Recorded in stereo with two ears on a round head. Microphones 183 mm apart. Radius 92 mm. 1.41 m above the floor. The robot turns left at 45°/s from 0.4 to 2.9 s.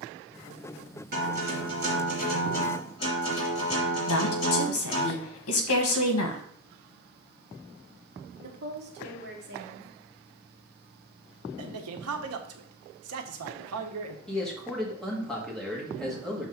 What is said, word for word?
That, too, said he, is scarcely enough. The polls, too, were examined. And they came hopping up to it, satisfying their hunger. He has courted unpopularity as other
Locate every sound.
1.1 s a guitar: 130° right, 4.5 m; by 5.1 s 150° left, 4.5 m
4.1 s a woman speaking: 80° left, 1.4 m
8.4 s a woman speaking: 55° right (ahead or behind), 1.6 m
11.6 s a man speaking: 80° right, 1.1 m
14.3 s a man speaking: 5° left (ahead or behind), 2 m